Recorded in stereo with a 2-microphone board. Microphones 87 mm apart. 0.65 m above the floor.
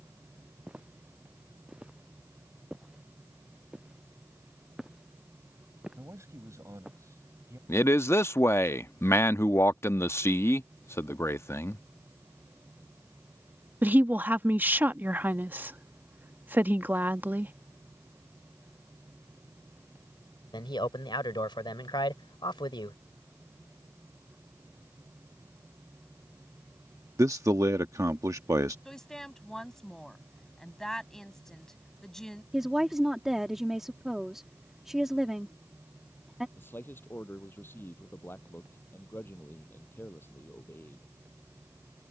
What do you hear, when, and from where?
0.7 s footsteps: 10° right (ahead or behind); by 7.0 s 5° right (ahead or behind)
6.0 s a man speaking: 35° right (ahead or behind)
7.7 s a man speaking: 30° left (ahead or behind)
13.8 s a woman speaking: 20° right (ahead or behind)
20.5 s a man speaking: 65° left (ahead or behind)
27.2 s a man speaking: 40° right (ahead or behind)
28.9 s a woman speaking: 5° left (ahead or behind)
32.5 s a woman speaking: 5° right (ahead or behind)
36.6 s a man speaking: 25° left (ahead or behind)